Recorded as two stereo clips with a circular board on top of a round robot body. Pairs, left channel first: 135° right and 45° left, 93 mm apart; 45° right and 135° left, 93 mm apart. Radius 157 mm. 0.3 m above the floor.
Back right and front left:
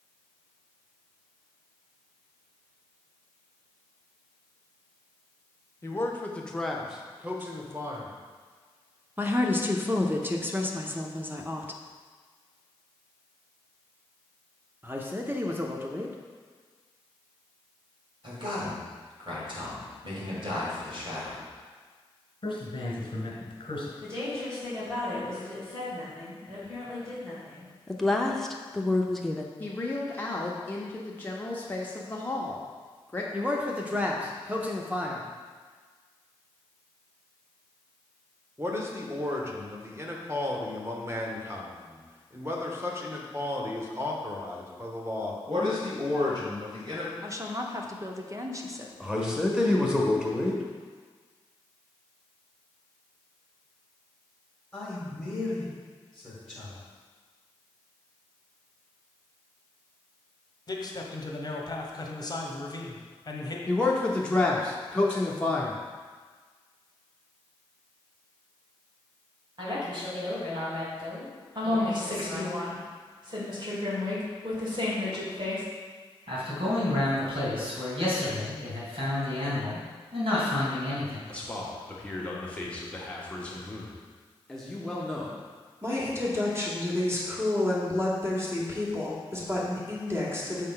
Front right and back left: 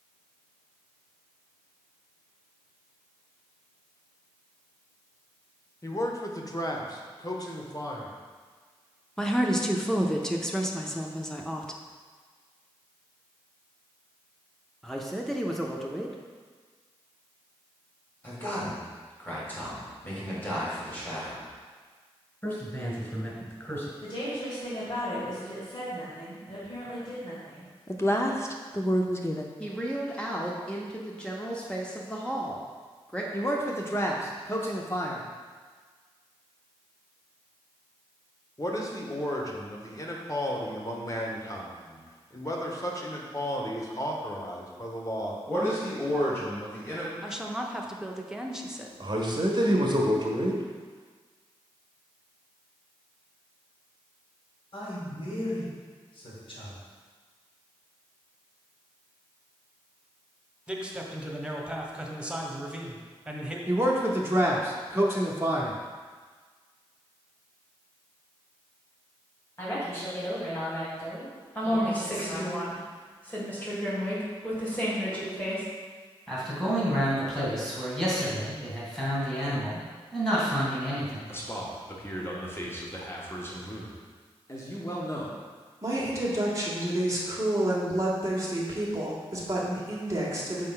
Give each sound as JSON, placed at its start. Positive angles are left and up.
{"t": 5.8, "sound": "a man speaking", "azimuth_deg": -85, "distance_m": 1.1}
{"t": 9.2, "sound": "a woman speaking", "azimuth_deg": 30, "distance_m": 0.9}
{"t": 14.8, "sound": "a man speaking", "azimuth_deg": 40, "distance_m": 0.8}
{"t": 18.2, "sound": "a man speaking", "azimuth_deg": 25, "distance_m": 3.0}
{"t": 22.4, "sound": "a man speaking", "azimuth_deg": -115, "distance_m": 1.9}
{"t": 24.0, "sound": "a woman speaking", "azimuth_deg": -10, "distance_m": 2.0}
{"t": 27.9, "sound": "a woman speaking", "azimuth_deg": -50, "distance_m": 0.9}
{"t": 29.6, "sound": "a woman speaking", "azimuth_deg": -110, "distance_m": 1.0}
{"t": 33.3, "sound": "a man speaking", "azimuth_deg": -15, "distance_m": 0.9}
{"t": 38.6, "sound": "a man speaking", "azimuth_deg": -10, "distance_m": 1.2}
{"t": 45.5, "sound": "a man speaking", "azimuth_deg": 15, "distance_m": 3.0}
{"t": 47.2, "sound": "a woman speaking", "azimuth_deg": 55, "distance_m": 0.9}
{"t": 49.0, "sound": "a man speaking", "azimuth_deg": 125, "distance_m": 1.4}
{"t": 54.7, "sound": "a man speaking", "azimuth_deg": -45, "distance_m": 2.0}
{"t": 60.7, "sound": "a man speaking", "azimuth_deg": -150, "distance_m": 1.2}
{"t": 63.7, "sound": "a man speaking", "azimuth_deg": 165, "distance_m": 1.1}
{"t": 69.6, "sound": "a woman speaking", "azimuth_deg": 15, "distance_m": 3.0}
{"t": 71.5, "sound": "a woman speaking", "azimuth_deg": 25, "distance_m": 2.5}
{"t": 76.3, "sound": "a man speaking", "azimuth_deg": 40, "distance_m": 3.0}
{"t": 81.3, "sound": "a man speaking", "azimuth_deg": -75, "distance_m": 1.4}
{"t": 84.5, "sound": "a man speaking", "azimuth_deg": -55, "distance_m": 1.1}
{"t": 85.8, "sound": "a woman speaking", "azimuth_deg": 95, "distance_m": 1.8}